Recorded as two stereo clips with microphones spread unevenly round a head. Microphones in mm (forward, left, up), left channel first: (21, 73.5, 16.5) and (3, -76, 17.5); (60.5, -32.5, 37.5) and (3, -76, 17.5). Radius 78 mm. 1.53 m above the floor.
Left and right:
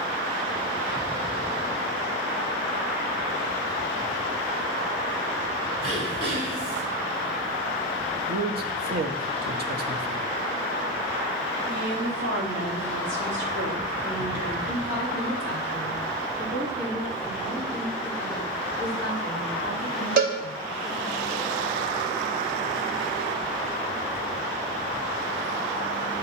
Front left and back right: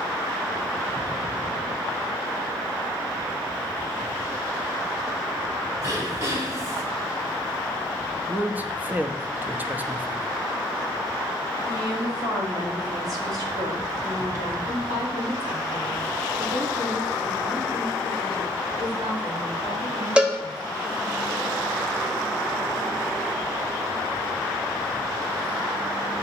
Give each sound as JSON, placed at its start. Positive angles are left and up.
{"t": 5.8, "sound": "throat clearing", "azimuth_deg": -105, "distance_m": 2.0}
{"t": 8.3, "sound": "a man speaking", "azimuth_deg": -70, "distance_m": 0.8}
{"t": 11.7, "sound": "a woman speaking", "azimuth_deg": -115, "distance_m": 3.0}
{"t": 14.7, "sound": "a woman speaking", "azimuth_deg": -135, "distance_m": 3.5}
{"t": 20.2, "sound": "a cowbell", "azimuth_deg": -70, "distance_m": 1.2}